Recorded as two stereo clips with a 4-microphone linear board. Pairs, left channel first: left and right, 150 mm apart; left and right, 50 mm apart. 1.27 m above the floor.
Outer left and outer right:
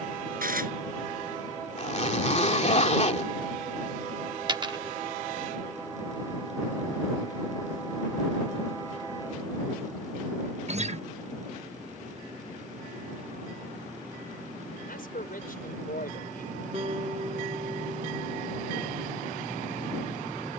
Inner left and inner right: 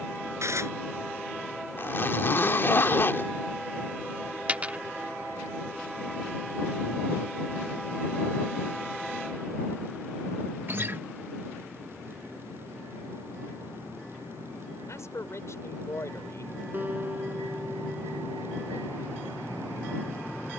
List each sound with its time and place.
0.4 s dishes clattering: 70° right (ahead or behind)
1.8 s a zipper: 50° left (ahead or behind)
4.5 s a dropped coin: 30° right (ahead or behind)
10.7 s a guitar: 45° right (ahead or behind)
14.9 s a man speaking: 75° left (ahead or behind)
16.7 s a guitar: 40° right (ahead or behind)